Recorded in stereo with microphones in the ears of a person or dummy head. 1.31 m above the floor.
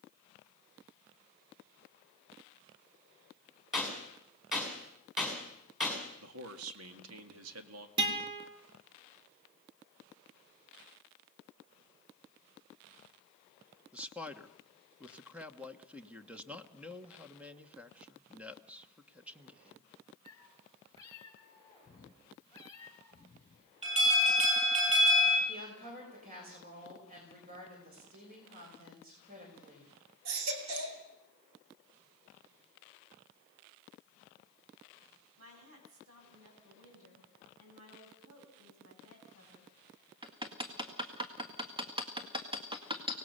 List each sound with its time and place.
3.7 s a gunshot: centre (ahead or behind), 4 m
6.2 s a man speaking: 80° right, 1.9 m
8.0 s a guitar: 25° right (ahead or behind), 2.5 m
13.9 s a man speaking: 5° right (ahead or behind), 1.4 m
20.2 s a cat meowing: 20° left (ahead or behind), 3.5 m
23.8 s an alarm: 35° right (ahead or behind), 4 m
25.5 s a woman speaking: 40° right (ahead or behind), 6 m
30.2 s a baby crying: 80° right, 3.5 m
35.4 s a woman speaking: 80° right, 8.5 m
40.2 s hammering: 25° right (ahead or behind), 1.8 m